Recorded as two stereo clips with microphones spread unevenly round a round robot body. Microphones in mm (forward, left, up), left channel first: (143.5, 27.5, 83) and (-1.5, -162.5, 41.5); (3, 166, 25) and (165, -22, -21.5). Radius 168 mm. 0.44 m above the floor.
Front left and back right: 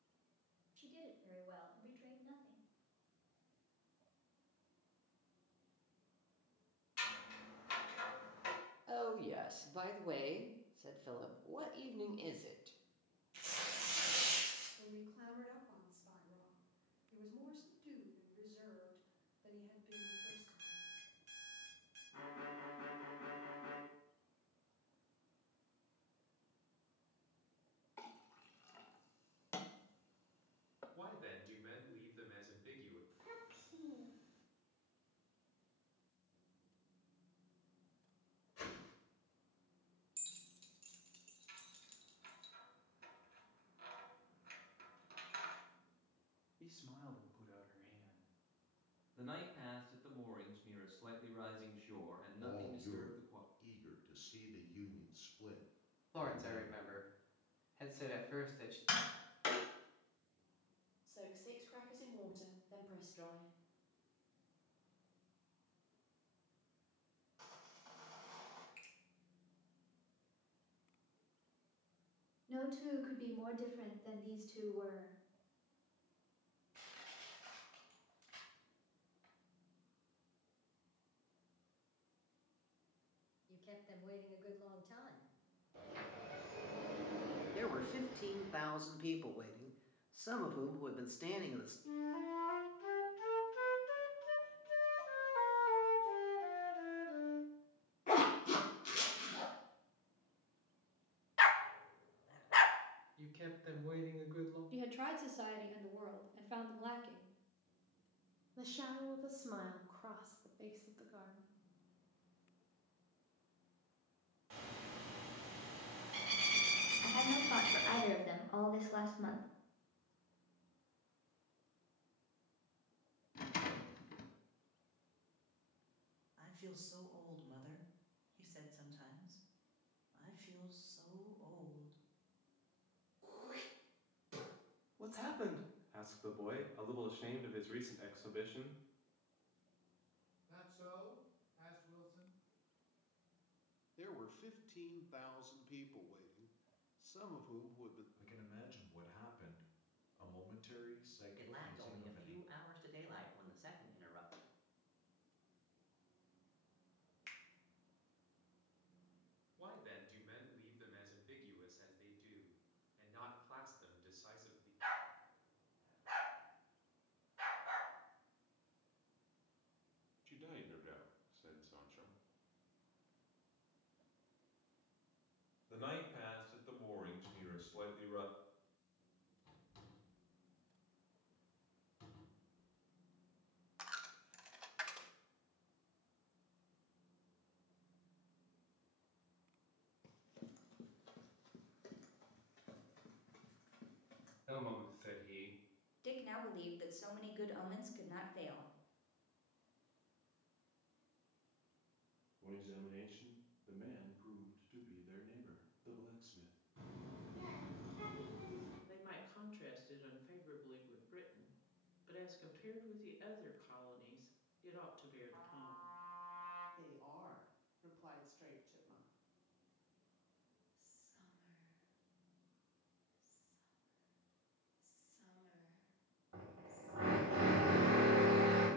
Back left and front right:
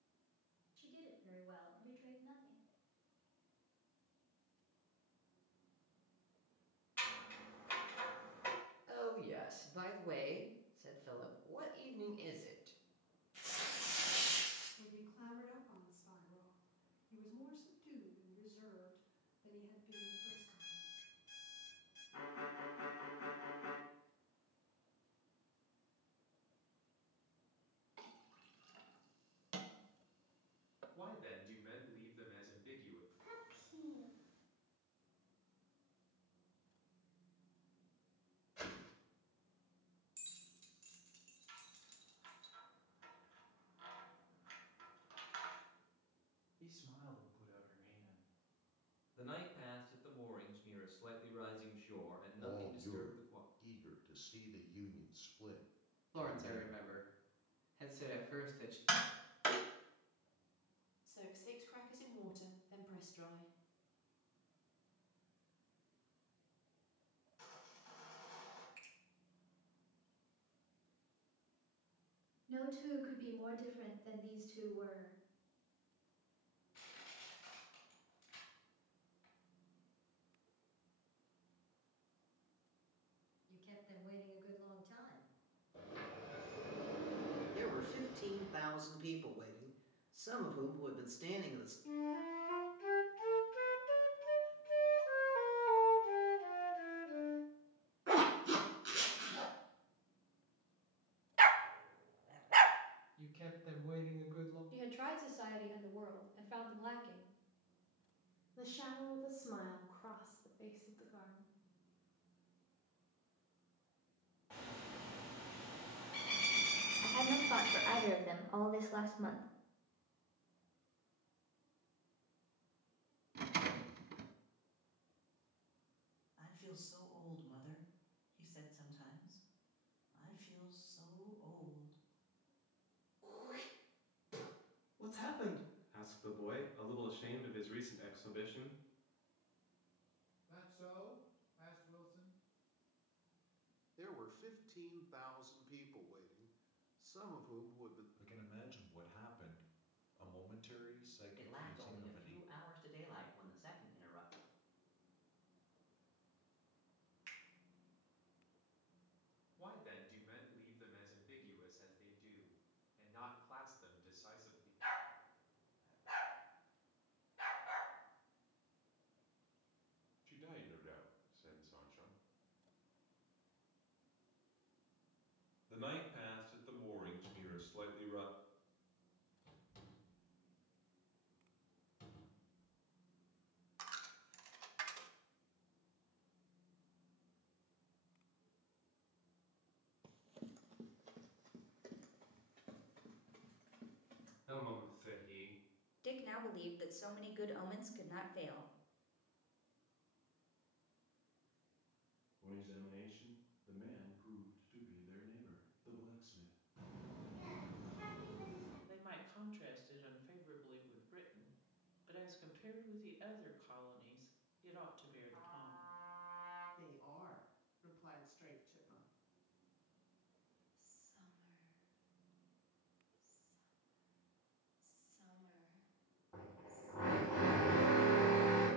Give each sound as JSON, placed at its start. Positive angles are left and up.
{"t": 0.8, "sound": "a woman speaking", "azimuth_deg": -85, "distance_m": 1.6}
{"t": 7.0, "sound": "scissors", "azimuth_deg": 45, "distance_m": 2.0}
{"t": 8.9, "sound": "a woman speaking", "azimuth_deg": -70, "distance_m": 1.0}
{"t": 13.3, "sound": "tearing paper", "azimuth_deg": -120, "distance_m": 2.5}
{"t": 14.8, "sound": "a woman speaking", "azimuth_deg": -170, "distance_m": 2.0}
{"t": 19.9, "sound": "an alarm clock", "azimuth_deg": -125, "distance_m": 1.4}
{"t": 22.1, "sound": "a violin", "azimuth_deg": 105, "distance_m": 1.0}
{"t": 28.0, "sound": "a clink", "azimuth_deg": -30, "distance_m": 0.9}
{"t": 30.9, "sound": "a man speaking", "azimuth_deg": -120, "distance_m": 2.5}
{"t": 33.1, "sound": "a child speaking", "azimuth_deg": -65, "distance_m": 2.5}
{"t": 38.6, "sound": "a whoosh", "azimuth_deg": 35, "distance_m": 3.0}
{"t": 40.2, "sound": "keys jangling", "azimuth_deg": -70, "distance_m": 1.1}
{"t": 41.5, "sound": "scissors", "azimuth_deg": -75, "distance_m": 1.0}
{"t": 46.6, "sound": "a man speaking", "azimuth_deg": -65, "distance_m": 1.3}
{"t": 49.2, "sound": "a man speaking", "azimuth_deg": 155, "distance_m": 1.6}
{"t": 52.4, "sound": "a man speaking", "azimuth_deg": 55, "distance_m": 1.8}
{"t": 56.1, "sound": "a man speaking", "azimuth_deg": -35, "distance_m": 3.0}
{"t": 58.9, "sound": "tapping", "azimuth_deg": 40, "distance_m": 2.5}
{"t": 61.1, "sound": "a woman speaking", "azimuth_deg": 140, "distance_m": 1.2}
{"t": 67.4, "sound": "sawing", "azimuth_deg": 170, "distance_m": 1.7}
{"t": 68.8, "sound": "a finger snap", "azimuth_deg": -10, "distance_m": 2.5}
{"t": 72.5, "sound": "a woman speaking", "azimuth_deg": -45, "distance_m": 2.5}
{"t": 76.7, "sound": "crushing", "azimuth_deg": -175, "distance_m": 2.0}
{"t": 83.5, "sound": "a woman speaking", "azimuth_deg": -25, "distance_m": 3.0}
{"t": 85.7, "sound": "a sliding door", "azimuth_deg": -155, "distance_m": 3.0}
{"t": 87.5, "sound": "a man speaking", "azimuth_deg": -45, "distance_m": 1.1}
{"t": 91.8, "sound": "a flute", "azimuth_deg": 75, "distance_m": 0.8}
{"t": 98.1, "sound": "a zipper", "azimuth_deg": -5, "distance_m": 2.5}
{"t": 101.4, "sound": "a dog barking", "azimuth_deg": 15, "distance_m": 0.6}
{"t": 103.2, "sound": "a woman speaking", "azimuth_deg": -115, "distance_m": 1.8}
{"t": 104.7, "sound": "a woman speaking", "azimuth_deg": -90, "distance_m": 1.4}
{"t": 108.6, "sound": "a woman speaking", "azimuth_deg": -145, "distance_m": 0.8}
{"t": 114.5, "sound": "a bird", "azimuth_deg": -135, "distance_m": 2.0}
{"t": 117.0, "sound": "a woman speaking", "azimuth_deg": 20, "distance_m": 1.3}
{"t": 123.3, "sound": "a rattle", "azimuth_deg": 10, "distance_m": 0.5}
{"t": 126.4, "sound": "a woman speaking", "azimuth_deg": -160, "distance_m": 1.5}
{"t": 133.2, "sound": "throat clearing", "azimuth_deg": -135, "distance_m": 2.5}
{"t": 135.0, "sound": "a man speaking", "azimuth_deg": 175, "distance_m": 1.5}
{"t": 140.5, "sound": "a man speaking", "azimuth_deg": -150, "distance_m": 3.5}
{"t": 144.0, "sound": "a man speaking", "azimuth_deg": -5, "distance_m": 0.9}
{"t": 148.2, "sound": "a man speaking", "azimuth_deg": 65, "distance_m": 1.7}
{"t": 151.4, "sound": "a man speaking", "azimuth_deg": -135, "distance_m": 1.3}
{"t": 154.3, "sound": "a microwave", "azimuth_deg": 140, "distance_m": 0.8}
{"t": 157.3, "sound": "a finger snap", "azimuth_deg": -40, "distance_m": 2.5}
{"t": 159.6, "sound": "a man speaking", "azimuth_deg": -135, "distance_m": 1.8}
{"t": 164.8, "sound": "a dog barking", "azimuth_deg": -155, "distance_m": 3.0}
{"t": 170.3, "sound": "a man speaking", "azimuth_deg": -100, "distance_m": 1.4}
{"t": 175.7, "sound": "a man speaking", "azimuth_deg": 5, "distance_m": 3.5}
{"t": 177.2, "sound": "a cupboard door", "azimuth_deg": 70, "distance_m": 1.6}
{"t": 183.8, "sound": "a dropped coin", "azimuth_deg": -40, "distance_m": 0.7}
{"t": 190.0, "sound": "running footsteps", "azimuth_deg": 25, "distance_m": 0.8}
{"t": 194.5, "sound": "a man speaking", "azimuth_deg": -85, "distance_m": 4.0}
{"t": 196.0, "sound": "a woman speaking", "azimuth_deg": 95, "distance_m": 1.1}
{"t": 202.4, "sound": "a man speaking", "azimuth_deg": -115, "distance_m": 1.9}
{"t": 206.8, "sound": "a child speaking", "azimuth_deg": -95, "distance_m": 3.0}
{"t": 208.9, "sound": "a woman speaking", "azimuth_deg": 0, "distance_m": 2.0}
{"t": 215.3, "sound": "a trumpet", "azimuth_deg": -120, "distance_m": 2.5}
{"t": 216.8, "sound": "a woman speaking", "azimuth_deg": -175, "distance_m": 2.0}
{"t": 220.8, "sound": "whispering", "azimuth_deg": 20, "distance_m": 3.5}
{"t": 226.3, "sound": "a drill", "azimuth_deg": -145, "distance_m": 2.0}